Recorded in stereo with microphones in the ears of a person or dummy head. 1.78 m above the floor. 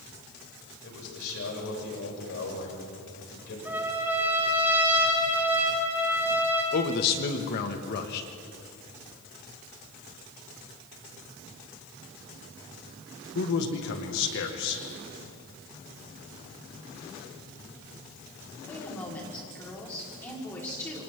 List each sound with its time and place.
0.8 s a man speaking: 85° left, 7.5 m
3.6 s a trumpet: 10° right (ahead or behind), 4 m
6.7 s a man speaking: 55° left (ahead or behind), 2 m
13.3 s a man speaking: 65° left (ahead or behind), 2 m
18.7 s a woman speaking: 10° left (ahead or behind), 4.5 m